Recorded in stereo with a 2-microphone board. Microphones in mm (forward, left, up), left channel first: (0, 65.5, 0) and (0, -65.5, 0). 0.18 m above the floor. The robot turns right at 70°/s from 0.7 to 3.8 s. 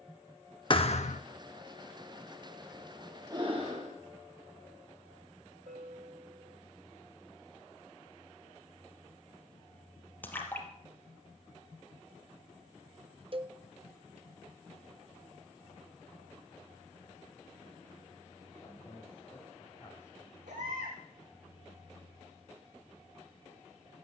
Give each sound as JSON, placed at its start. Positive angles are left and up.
{"t": 0.7, "sound": "a thud", "azimuth_deg": 40, "distance_m": 1.0}
{"t": 3.3, "sound": "breathing", "azimuth_deg": -150, "distance_m": 4.5}
{"t": 5.7, "sound": "a bell", "side_deg": -80, "distance_m": 6.5}
{"t": 10.2, "sound": "a splash", "side_deg": 15, "distance_m": 2.5}
{"t": 13.3, "sound": "a cowbell", "side_deg": -45, "distance_m": 0.8}
{"t": 18.6, "sound": "a man speaking", "side_deg": 20, "distance_m": 8.5}
{"t": 20.5, "sound": "a baby crying", "side_deg": -70, "distance_m": 7.0}